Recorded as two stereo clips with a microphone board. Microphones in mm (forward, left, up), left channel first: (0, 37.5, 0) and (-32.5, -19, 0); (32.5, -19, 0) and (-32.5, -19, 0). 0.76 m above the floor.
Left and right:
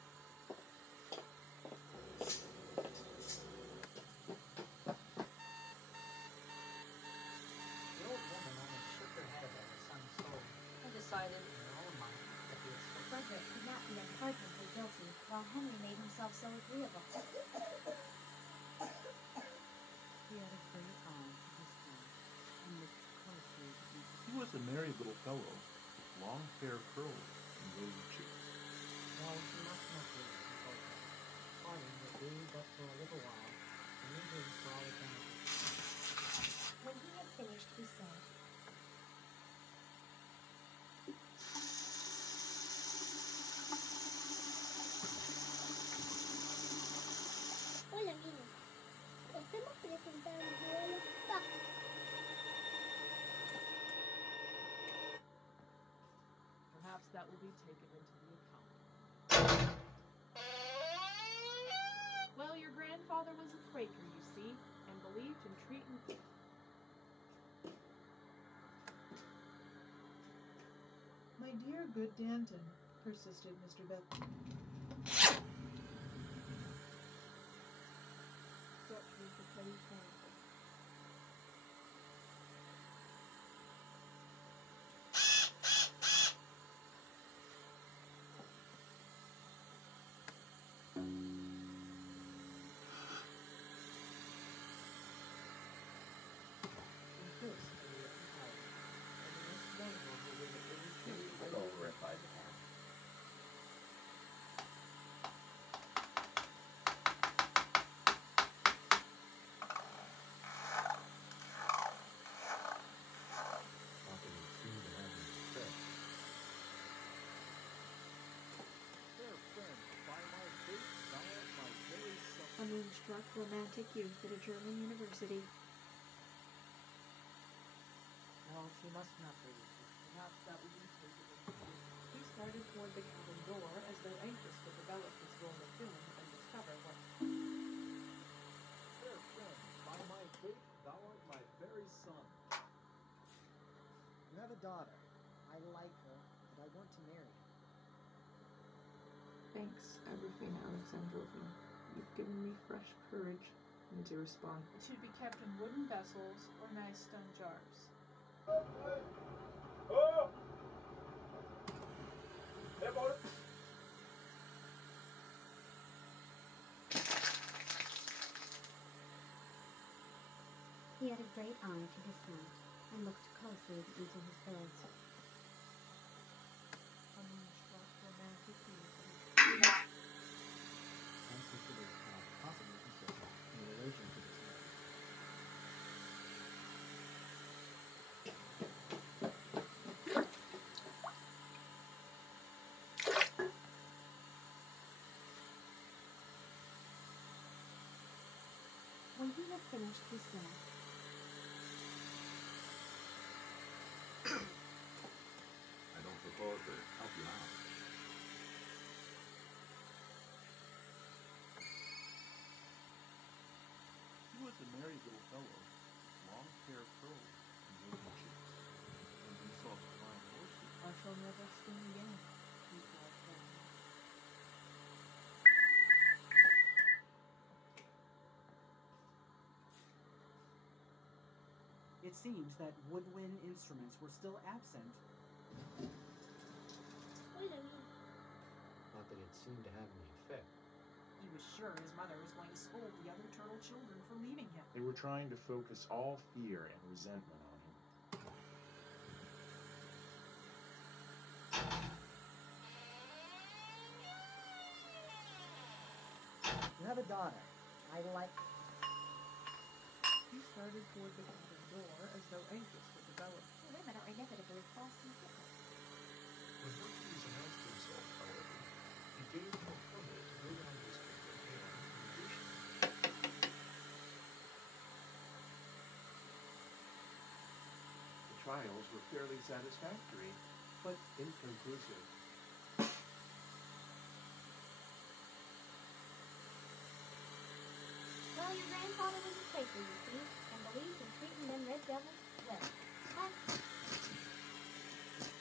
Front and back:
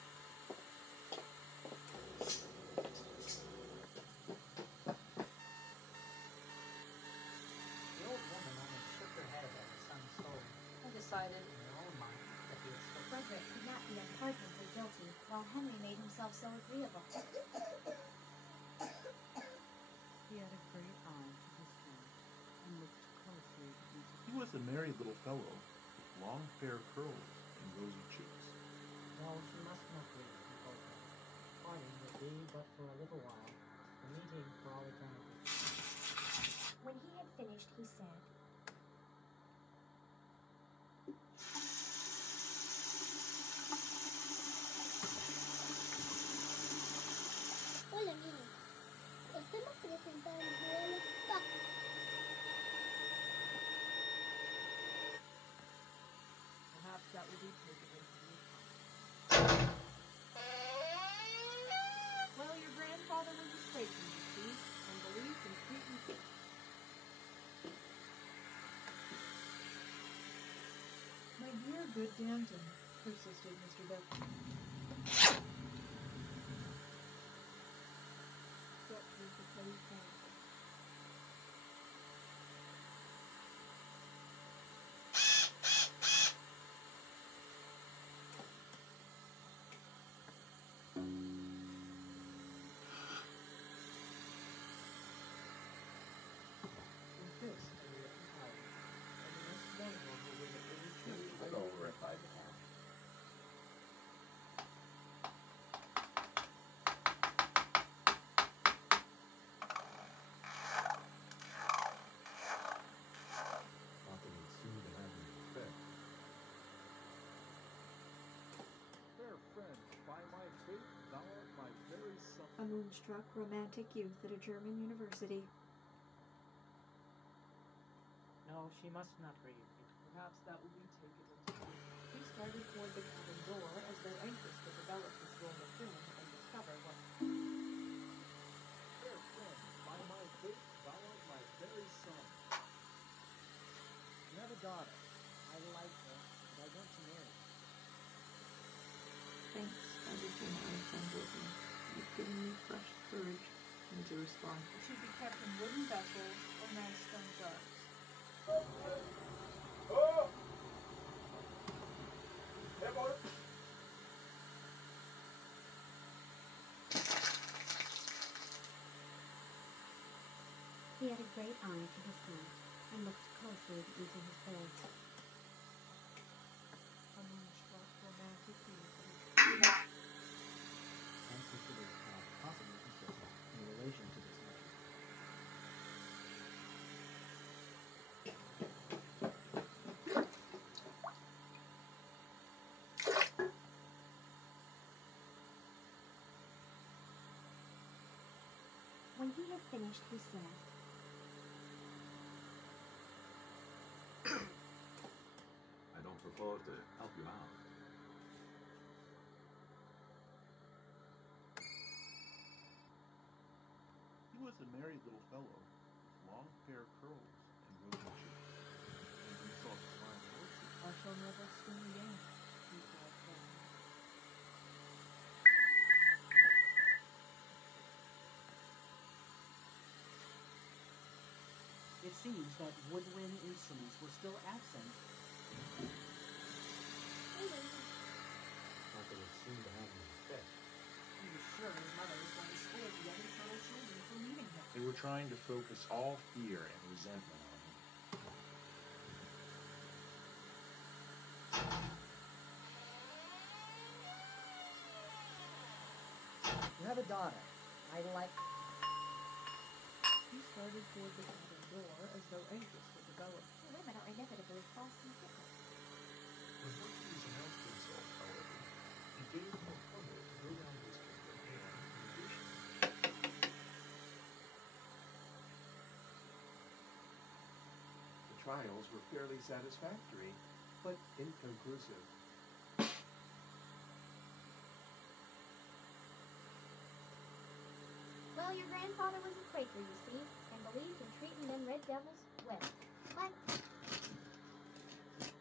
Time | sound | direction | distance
0.5 | footsteps | 40° left | 1.5 m
1.9 | cutlery clinking | 20° left | 1.4 m
4.0 | running footsteps | 35° left | 1.3 m
5.4 | an alarm clock | 40° right | 1.4 m
8.0 | a man speaking | 35° right | 2 m
13.1 | a woman speaking | 25° left | 1.7 m
17.1 | a cough | 95° right | 1.1 m
20.3 | a woman speaking | 55° left | 0.6 m
24.3 | a man speaking | 155° right | 0.7 m
29.2 | a man speaking | straight behind | 0.8 m
35.5 | crumpling | 50° left | 1.4 m
36.8 | a woman speaking | 140° left | 1.1 m
41.1 | a running tap | 50° left | 0.6 m
47.9 | a child speaking | 5° right | 0.8 m
50.4 | a violin | 95° right | 1.0 m
56.7 | a woman speaking | 10° right | 0.6 m
59.3 | a door slam | 30° right | 2 m
62.4 | a woman speaking | 40° right | 1.0 m
66.1 | footsteps | 120° right | 1.5 m
71.4 | a woman speaking | 45° left | 1.0 m
74.1 | a zipper | 55° right | 0.6 m
78.8 | a woman speaking | 5° right | 1.1 m
85.1 | a drill | 40° left | 1.2 m
91.0 | a piano | 165° right | 0.5 m
92.8 | a gasp | 125° right | 1.4 m
97.2 | a woman speaking | 25° left | 2.0 m
101.0 | a man speaking | 10° right | 1.2 m
104.6 | typing on a keyboard | 145° left | 0.5 m
109.6 | a zipper | 90° left | 0.8 m
114.0 | a man speaking | straight ahead | 1.9 m
119.2 | a man speaking | 145° right | 0.6 m
122.6 | a woman speaking | 50° right | 1.3 m
128.4 | a man speaking | 115° right | 1.3 m
130.0 | a woman speaking | 15° left | 1.5 m
132.1 | a woman speaking | 40° left | 1.1 m
137.2 | a ringtone | 25° right | 0.8 m
139.0 | a man speaking | 85° right | 1.5 m
142.5 | a clap | 35° left | 1.1 m
144.3 | a man speaking | 70° left | 0.6 m
149.5 | a woman speaking | 115° right | 1.5 m
154.7 | a woman speaking | 115° right | 1.3 m
158.5 | a shout | 5° right | 1.8 m
163.2 | a snare drum | 115° right | 1.6 m
166.9 | crumpling | 10° right | 0.9 m
171.0 | a woman speaking | 120° left | 0.7 m
177.2 | a woman speaking | 110° right | 0.7 m
179.4 | a clap | 130° left | 0.7 m
181.3 | a man speaking | 140° right | 0.7 m
188.2 | running footsteps | 40° right | 0.8 m
190.1 | a splash | 150° left | 0.6 m
193.4 | tapping | 20° right | 1.1 m
199.2 | a woman speaking | 55° left | 0.8 m
204.2 | a cough | 170° left | 0.7 m
205.9 | a man speaking | 25° right | 1.6 m
211.6 | a ringtone | 25° right | 2 m
214.3 | a man speaking | 170° left | 0.7 m
220.8 | a woman speaking | 35° left | 0.8 m
225.4 | an alarm | 45° left | 0.7 m
232.0 | a man speaking | 115° right | 0.9 m
235.5 | running footsteps | 65° right | 1.3 m
237.3 | a child speaking | 5° left | 1.2 m
238.9 | a man speaking | 30° right | 2 m
241.2 | a woman speaking | 40° right | 1.5 m
244.7 | a man speaking | 110° right | 1.0 m
251.5 | a door slam | 25° right | 2 m
256.8 | a man speaking | 85° right | 0.7 m
258.4 | a doorbell | 15° left | 1.6 m
260.3 | a woman speaking | 25° right | 1.1 m
263.6 | a woman speaking | 50° right | 1.0 m
266.6 | a man speaking | 30° right | 2 m
272.8 | tapping | 50° left | 0.5 m
278.3 | a man speaking | 5° left | 1.4 m
282.8 | a snare drum | 120° right | 0.6 m
288.4 | a woman speaking | 5° right | 1.4 m
292.4 | scissors | 135° right | 0.6 m